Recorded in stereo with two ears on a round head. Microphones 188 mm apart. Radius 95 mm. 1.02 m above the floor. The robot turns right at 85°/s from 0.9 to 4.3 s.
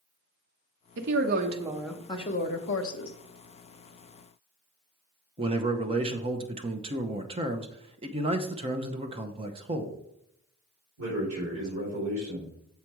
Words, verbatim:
If you are going tomorrow, I shall order horses. Whenever a relation holds between two or more terms, it unites the terms into a complex whole. Literature is revelation.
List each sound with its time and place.
1.0 s a woman speaking: 75° right, 1.0 m; by 3.1 s 105° left, 1.0 m
5.4 s a man speaking: 25° right (ahead or behind), 0.8 m
11.0 s a man speaking: 75° right (ahead or behind), 4 m